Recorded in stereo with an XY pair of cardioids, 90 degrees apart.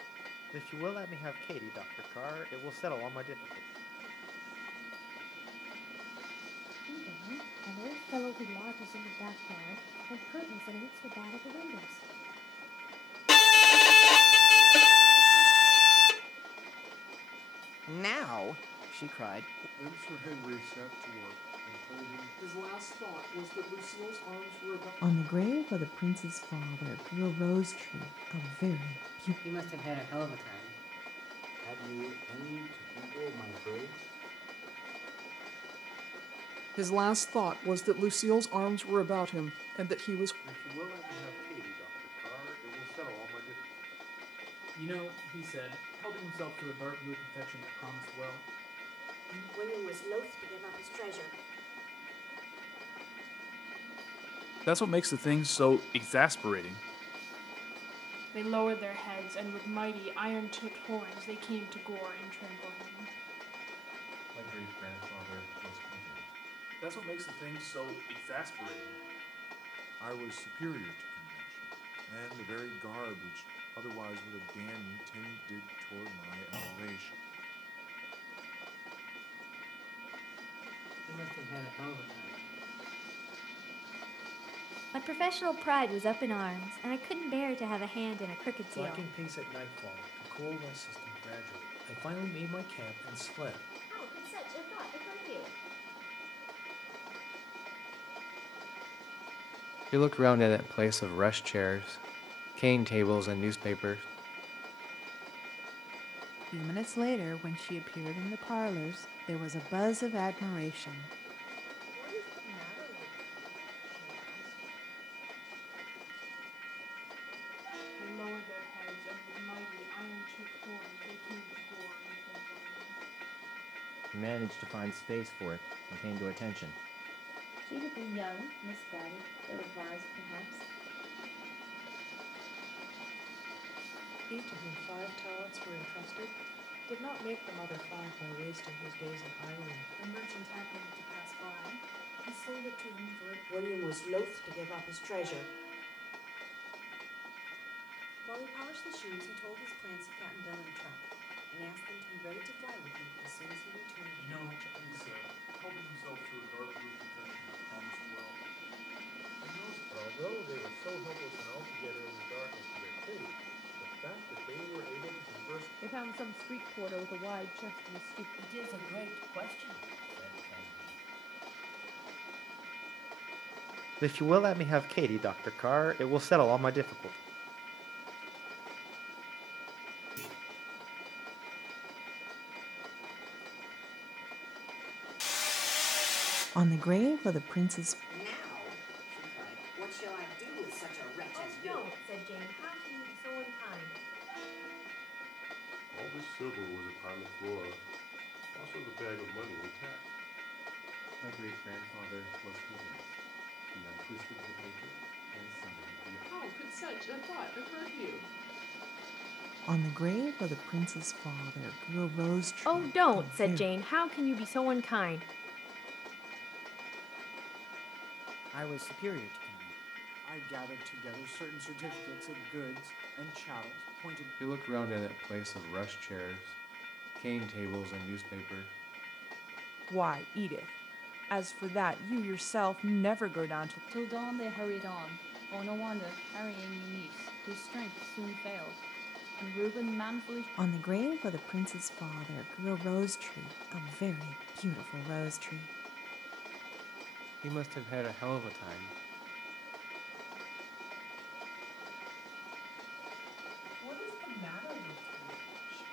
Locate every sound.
0.5 s a man speaking: 60° left, 1.0 m
6.9 s a woman speaking: 35° left, 1.8 m
13.3 s a violin: 60° left, 0.6 m
17.9 s a man speaking: 35° left, 0.6 m
19.8 s a man speaking: 35° right, 2 m
22.4 s a woman speaking: 50° left, 3.5 m
25.0 s a woman speaking: 50° left, 0.9 m
29.4 s a man speaking: 10° right, 4.5 m
31.6 s a man speaking: 35° right, 7.5 m
36.8 s a woman speaking: 55° right, 0.7 m
40.4 s a man speaking: 5° right, 5 m
44.8 s a man speaking: 5° right, 4.5 m
49.5 s a woman speaking: 35° right, 7.5 m
54.7 s a man speaking: 45° left, 0.5 m
58.3 s a woman speaking: 45° right, 3 m
64.3 s a man speaking: 40° right, 7 m
66.8 s a man speaking: 30° right, 6 m
70.0 s a man speaking: 30° right, 1.9 m
76.5 s a clunk: 10° left, 3.5 m
81.1 s a man speaking: 35° left, 4.5 m
84.9 s a woman speaking: 25° right, 1.6 m
88.7 s a man speaking: 45° left, 2 m
93.9 s a woman speaking: 55° left, 5.5 m
99.9 s a man speaking: 50° left, 0.7 m
106.5 s a woman speaking: 15° left, 0.7 m
112.0 s a woman speaking: 40° right, 7 m
118.0 s a woman speaking: 35° left, 3 m
124.1 s a man speaking: 45° right, 0.7 m
127.7 s a woman speaking: 40° left, 3 m
134.3 s a woman speaking: 10° left, 4 m
140.0 s a woman speaking: 25° right, 5 m
143.5 s a woman speaking: 20° left, 4.5 m
148.3 s a woman speaking: 30° left, 5 m
154.2 s a man speaking: 70° left, 6.5 m
159.9 s a man speaking: 20° right, 6 m
165.8 s a woman speaking: 15° left, 1.1 m
168.4 s a man speaking: 35° right, 7.5 m
174.0 s a man speaking: 65° right, 0.8 m
180.2 s a clunk: 30° right, 6.5 m
185.2 s hammering: 65° left, 3 m
186.6 s a woman speaking: 5° right, 0.9 m
188.1 s a man speaking: 65° left, 6.5 m
191.3 s a woman speaking: 65° left, 5.5 m
195.9 s a man speaking: 55° left, 4 m
201.2 s a man speaking: 25° left, 3.5 m
206.3 s a woman speaking: 60° left, 4 m
209.7 s a woman speaking: 35° right, 1.0 m
212.7 s a woman speaking: 40° left, 0.9 m
218.5 s a man speaking: 50° left, 0.9 m
220.2 s a man speaking: 35° right, 2 m
224.4 s a man speaking: 15° right, 2.0 m
229.9 s a woman speaking: 5° left, 0.7 m
233.9 s a woman speaking: 5° right, 2.5 m
240.6 s a woman speaking: 65° left, 0.7 m
247.4 s a man speaking: 70° right, 0.8 m
253.8 s a woman speaking: 65° left, 7 m